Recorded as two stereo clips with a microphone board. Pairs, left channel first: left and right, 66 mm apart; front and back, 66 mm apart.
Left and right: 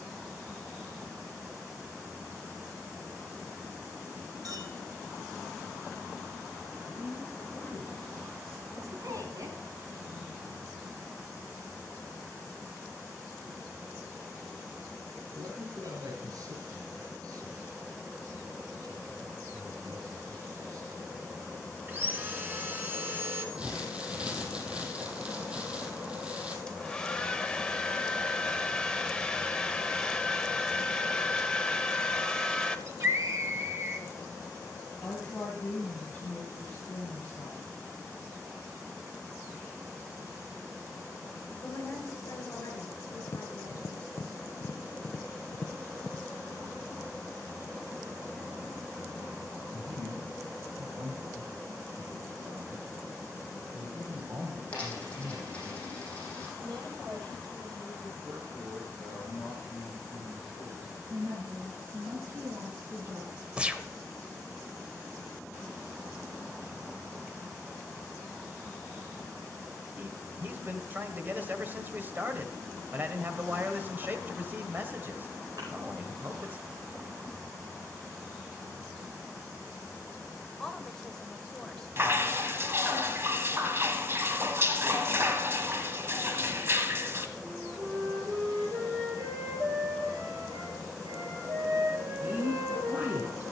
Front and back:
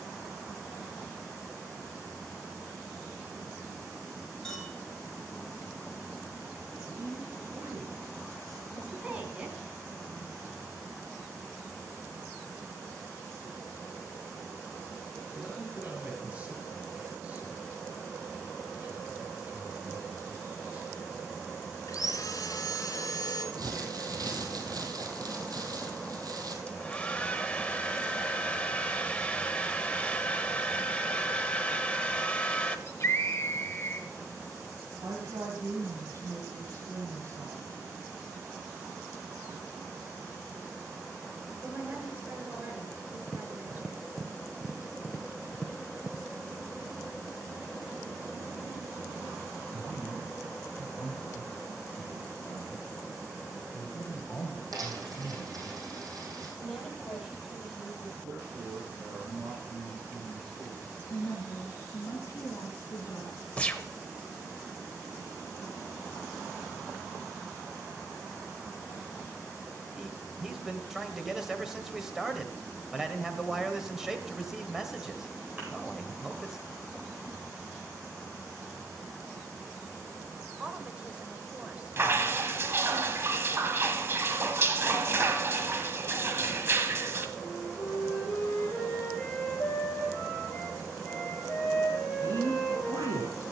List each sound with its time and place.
4.4 s a clink: 80° right, 6.5 m
6.9 s a woman speaking: 170° left, 5 m
8.7 s a woman speaking: 110° right, 2.5 m
15.3 s a man speaking: 110° right, 5 m
21.9 s sawing: 30° right, 1.6 m
23.6 s crumpling: 165° right, 2 m
26.7 s a hair dryer: 30° left, 0.9 m
32.9 s a scream: 50° right, 2.5 m
35.0 s a woman speaking: 150° left, 2.5 m
41.6 s a woman speaking: 135° left, 5.5 m
43.3 s tapping: 80° left, 0.5 m
49.7 s a man speaking: 80° right, 6.5 m
54.7 s a dropped coin: 160° left, 5 m
56.6 s a woman speaking: 90° right, 7.5 m
58.2 s a man speaking: 170° left, 7.5 m
61.1 s a woman speaking: 55° right, 3 m
63.6 s a gunshot: 40° right, 0.8 m
70.0 s a man speaking: 100° right, 1.5 m
75.6 s a thud: 110° right, 6 m
80.6 s a woman speaking: 160° left, 1.0 m
82.0 s dripping: 135° right, 1.3 m
87.4 s a flute: 70° right, 6 m
92.2 s a woman speaking: 150° right, 3.5 m